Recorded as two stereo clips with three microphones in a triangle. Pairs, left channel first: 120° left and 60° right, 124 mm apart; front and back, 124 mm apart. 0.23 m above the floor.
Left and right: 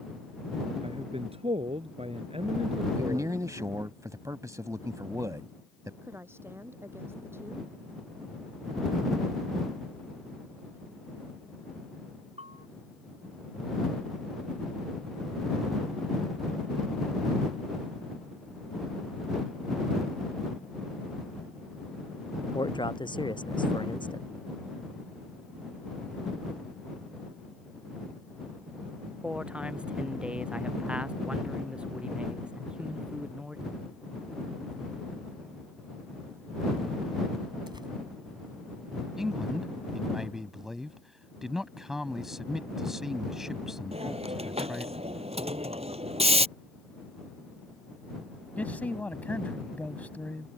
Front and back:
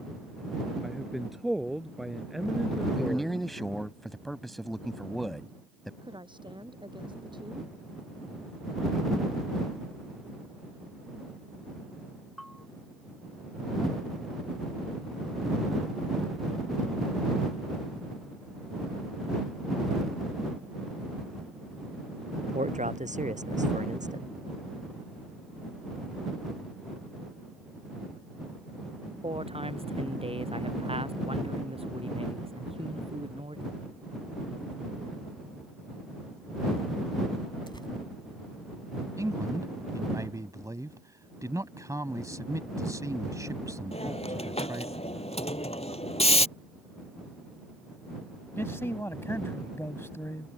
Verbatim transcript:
I have been told by an eminent authority... We are nearing the shore for the purpose of looking for wood. The... Could I stand against the two? Mort dropped his seriousness for an instant. Four times ten days I have passed wandering this woody maze, and human food nor... England, it may be believed, did not calmly submit to seeing the ships and boats of the trade. Just see what a country goes through.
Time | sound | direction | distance
0.8 | a man speaking | 90° right | ?
2.9 | a man speaking | 85° right | ?
6.0 | a woman speaking | 130° right | ?
12.4 | a bell | 90° right | ?
22.6 | a man speaking | 170° left | ?
29.2 | a man speaking | 140° right | ?
37.7 | tearing paper | 30° right | ?
39.2 | a man speaking | 145° right | ?
43.9 | a hiss | 30° right | ?
48.6 | a man speaking | 55° left | ?